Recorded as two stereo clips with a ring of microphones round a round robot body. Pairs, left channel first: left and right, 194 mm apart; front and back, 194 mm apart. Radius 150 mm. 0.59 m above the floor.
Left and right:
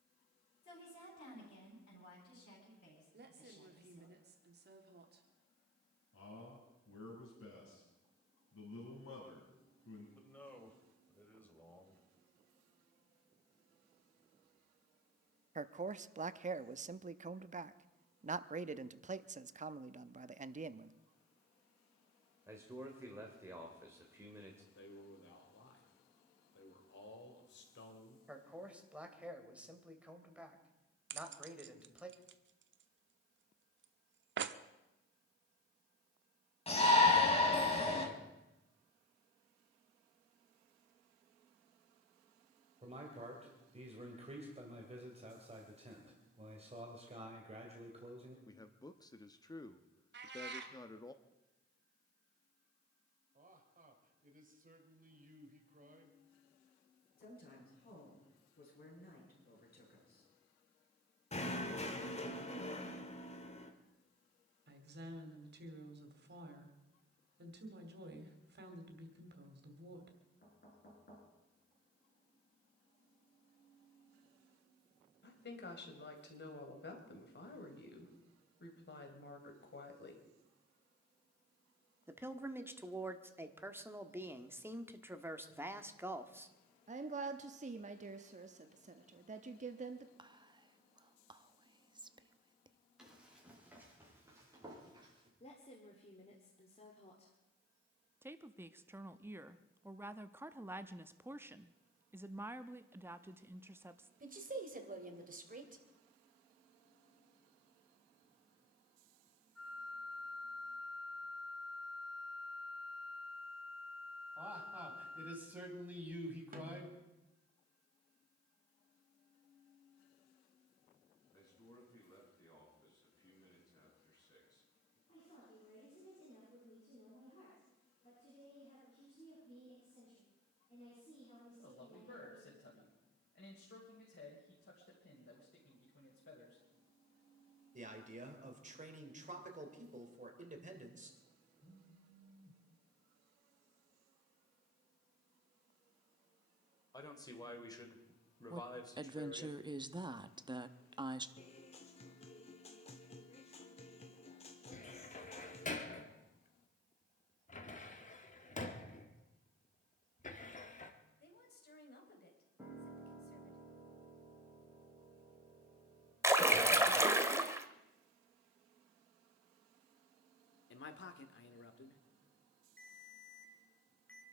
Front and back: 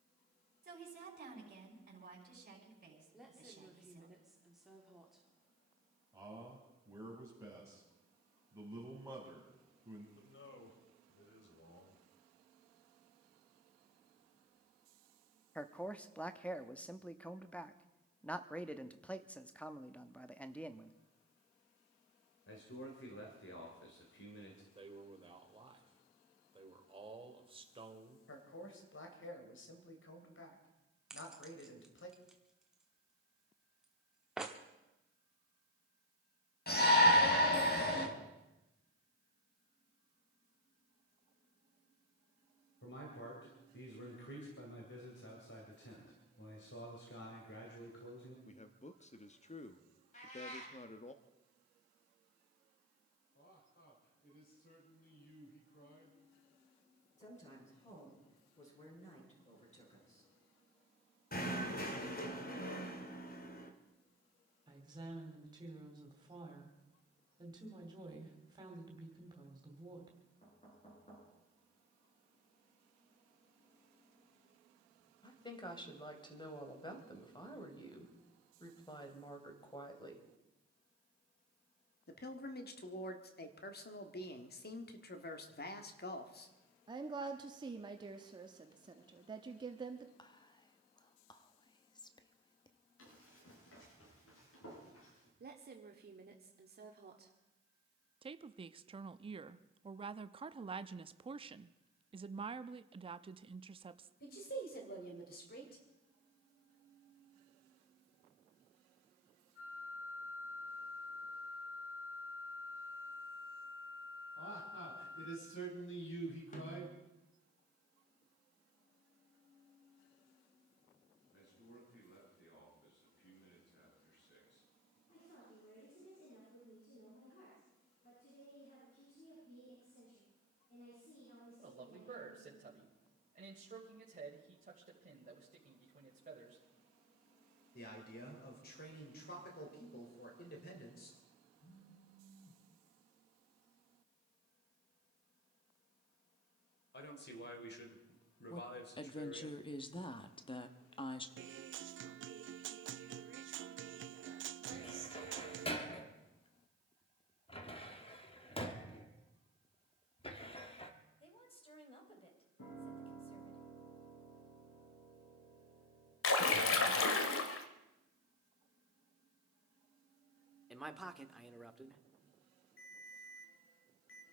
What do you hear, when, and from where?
0.6 s a woman speaking: 140° left, 4.5 m
3.1 s a woman speaking: 90° right, 1.7 m
6.1 s a man speaking: 105° left, 3.5 m
10.2 s a man speaking: 10° left, 3 m
15.6 s a man speaking: 80° right, 0.7 m
22.5 s a man speaking: 15° right, 2.5 m
24.8 s a man speaking: 120° left, 2.5 m
28.3 s a man speaking: 5° right, 3 m
31.1 s keys jangling: 90° right, 0.8 m
36.7 s a shout: 35° left, 5 m
42.8 s a man speaking: 35° right, 2.5 m
48.5 s a man speaking: 30° left, 0.9 m
50.1 s a cat meowing: 65° right, 1.8 m
53.4 s a man speaking: 45° right, 3 m
57.2 s a woman speaking: 55° left, 9 m
61.3 s knocking: 35° left, 2 m
64.7 s a woman speaking: 110° right, 2.5 m
70.4 s knocking: 55° left, 6.5 m
75.2 s a woman speaking: 65° left, 3 m
82.1 s a woman speaking: 15° right, 1.6 m
86.9 s a woman speaking: 120° right, 0.8 m
90.2 s whispering: 45° right, 1.0 m
93.0 s running footsteps: straight ahead, 8 m; by 95.3 s 25° right, 6 m
95.4 s a woman speaking: 150° left, 1.4 m
98.2 s a woman speaking: 155° right, 0.6 m
104.2 s a woman speaking: 45° right, 2.5 m
109.5 s a flute: straight ahead, 9 m
114.4 s a man speaking: 10° right, 5.5 m
116.5 s a snare drum: 50° right, 2 m
121.3 s a man speaking: 20° left, 8 m
125.1 s a woman speaking: 35° left, 9 m
131.6 s a man speaking: 135° left, 3 m
137.8 s a man speaking: 45° right, 3 m
141.6 s a phone buzzing: 15° left, 7 m
146.9 s a man speaking: 20° left, 3 m
148.5 s a woman speaking: 40° right, 0.9 m
151.4 s a guitar: 155° left, 0.5 m
154.7 s a cupboard door: 55° left, 1.8 m
161.2 s a woman speaking: 60° left, 3.5 m
162.6 s a piano: 10° right, 8.5 m
166.2 s a splash: 15° right, 1.2 m
170.7 s a man speaking: 90° left, 1.5 m
172.8 s a ringtone: 10° left, 5 m